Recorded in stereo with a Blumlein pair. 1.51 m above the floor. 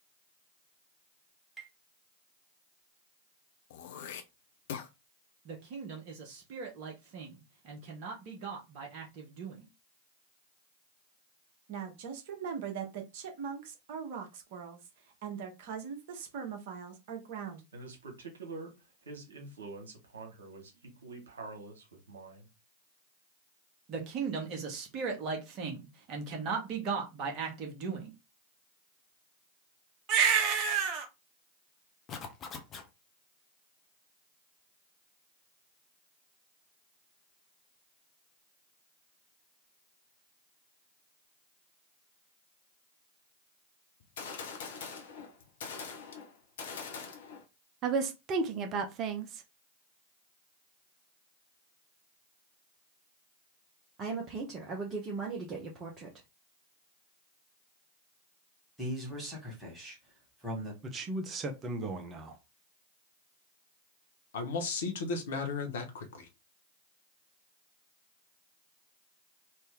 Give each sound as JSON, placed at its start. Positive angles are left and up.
{"t": 1.6, "sound": "tapping", "azimuth_deg": -5, "distance_m": 2.5}
{"t": 3.7, "sound": "throat clearing", "azimuth_deg": 55, "distance_m": 0.6}
{"t": 5.5, "sound": "a man speaking", "azimuth_deg": -40, "distance_m": 1.0}
{"t": 11.7, "sound": "a woman speaking", "azimuth_deg": -50, "distance_m": 1.1}
{"t": 17.7, "sound": "a man speaking", "azimuth_deg": -65, "distance_m": 1.5}
{"t": 23.9, "sound": "a man speaking", "azimuth_deg": -35, "distance_m": 1.3}
{"t": 30.1, "sound": "a baby crying", "azimuth_deg": -35, "distance_m": 0.8}
{"t": 32.1, "sound": "a zipper", "azimuth_deg": 25, "distance_m": 0.7}
{"t": 44.0, "sound": "a gunshot", "azimuth_deg": 60, "distance_m": 0.8}
{"t": 47.8, "sound": "a woman speaking", "azimuth_deg": -35, "distance_m": 0.7}
{"t": 54.0, "sound": "a woman speaking", "azimuth_deg": -25, "distance_m": 1.1}
{"t": 58.8, "sound": "a man speaking", "azimuth_deg": -10, "distance_m": 2.0}
{"t": 60.8, "sound": "a man speaking", "azimuth_deg": -25, "distance_m": 0.9}
{"t": 64.3, "sound": "a man speaking", "azimuth_deg": 60, "distance_m": 1.0}